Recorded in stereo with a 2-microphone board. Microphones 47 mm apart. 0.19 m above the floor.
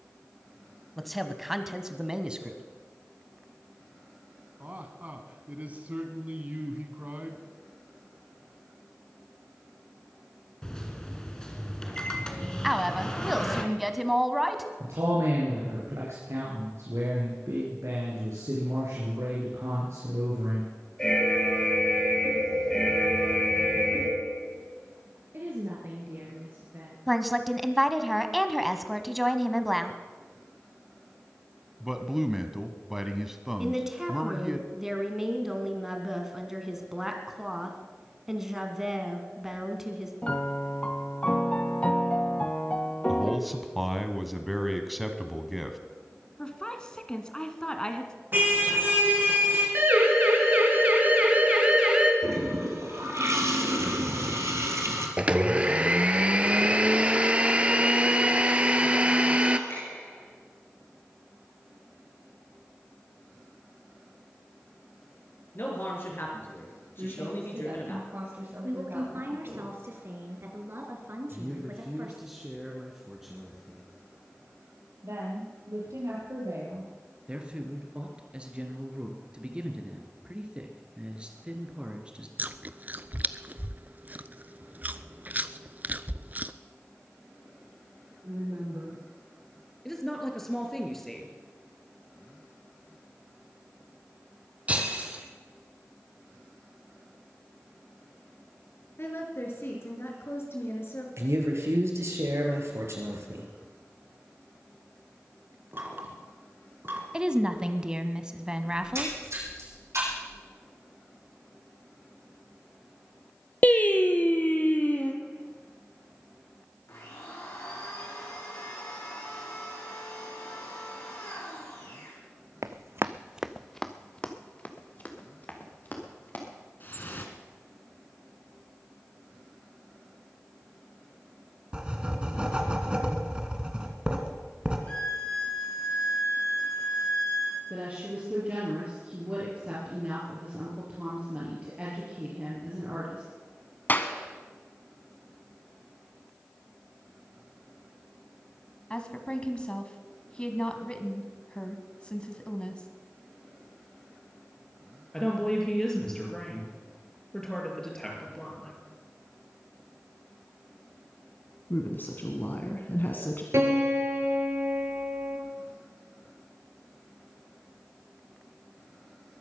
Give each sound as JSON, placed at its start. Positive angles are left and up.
{"t": 1.0, "sound": "a man speaking", "side_deg": 5, "distance_m": 1.0}
{"t": 4.6, "sound": "a man speaking", "side_deg": -35, "distance_m": 1.6}
{"t": 10.6, "sound": "a microwave", "side_deg": 15, "distance_m": 1.8}
{"t": 12.6, "sound": "a woman speaking", "side_deg": 0, "distance_m": 1.0}
{"t": 14.8, "sound": "a man speaking", "side_deg": -70, "distance_m": 3.5}
{"t": 21.0, "sound": "an alarm", "side_deg": 15, "distance_m": 5.0}
{"t": 25.3, "sound": "a woman speaking", "side_deg": -45, "distance_m": 2.5}
{"t": 27.1, "sound": "a woman speaking", "side_deg": 0, "distance_m": 1.0}
{"t": 31.8, "sound": "a man speaking", "side_deg": -10, "distance_m": 1.1}
{"t": 33.6, "sound": "a woman speaking", "side_deg": -10, "distance_m": 2.0}
{"t": 40.2, "sound": "a piano", "side_deg": 25, "distance_m": 0.8}
{"t": 43.1, "sound": "a man speaking", "side_deg": 0, "distance_m": 1.2}
{"t": 46.4, "sound": "a woman speaking", "side_deg": 20, "distance_m": 1.5}
{"t": 48.3, "sound": "a car horn", "side_deg": -40, "distance_m": 4.5}
{"t": 49.8, "sound": "a siren", "side_deg": -45, "distance_m": 3.0}
{"t": 52.2, "sound": "a toilet flushing", "side_deg": -80, "distance_m": 1.9}
{"t": 55.2, "sound": "a blender", "side_deg": -25, "distance_m": 0.9}
{"t": 59.7, "sound": "a finger snap", "side_deg": 75, "distance_m": 9.5}
{"t": 65.5, "sound": "a man speaking", "side_deg": 50, "distance_m": 4.0}
{"t": 67.0, "sound": "a woman speaking", "side_deg": -60, "distance_m": 5.0}
{"t": 68.6, "sound": "a woman speaking", "side_deg": -50, "distance_m": 3.0}
{"t": 71.3, "sound": "a man speaking", "side_deg": -5, "distance_m": 2.5}
{"t": 75.0, "sound": "a woman speaking", "side_deg": -75, "distance_m": 5.0}
{"t": 77.3, "sound": "a man speaking", "side_deg": -20, "distance_m": 2.5}
{"t": 82.4, "sound": "chewing", "side_deg": -35, "distance_m": 0.5}
{"t": 88.2, "sound": "a woman speaking", "side_deg": -60, "distance_m": 8.0}
{"t": 89.8, "sound": "a woman speaking", "side_deg": 5, "distance_m": 3.0}
{"t": 94.7, "sound": "breaking glass", "side_deg": -25, "distance_m": 1.9}
{"t": 99.0, "sound": "a woman speaking", "side_deg": 50, "distance_m": 3.5}
{"t": 101.2, "sound": "a man speaking", "side_deg": -65, "distance_m": 3.5}
{"t": 105.7, "sound": "knocking", "side_deg": -45, "distance_m": 2.5}
{"t": 107.1, "sound": "a woman speaking", "side_deg": -20, "distance_m": 1.0}
{"t": 108.7, "sound": "a splash", "side_deg": -70, "distance_m": 6.0}
{"t": 113.6, "sound": "singing", "side_deg": 35, "distance_m": 1.5}
{"t": 116.9, "sound": "a blender", "side_deg": 85, "distance_m": 5.5}
{"t": 122.6, "sound": "running footsteps", "side_deg": -80, "distance_m": 0.8}
{"t": 126.8, "sound": "dripping", "side_deg": 40, "distance_m": 1.7}
{"t": 131.7, "sound": "writing", "side_deg": -20, "distance_m": 2.0}
{"t": 134.9, "sound": "a violin", "side_deg": 25, "distance_m": 3.5}
{"t": 137.7, "sound": "a woman speaking", "side_deg": -30, "distance_m": 4.0}
{"t": 143.9, "sound": "a clap", "side_deg": 40, "distance_m": 1.1}
{"t": 148.9, "sound": "a woman speaking", "side_deg": 20, "distance_m": 1.6}
{"t": 155.1, "sound": "a woman speaking", "side_deg": 15, "distance_m": 4.5}
{"t": 161.7, "sound": "a woman speaking", "side_deg": 40, "distance_m": 1.4}
{"t": 163.5, "sound": "a piano", "side_deg": -70, "distance_m": 3.5}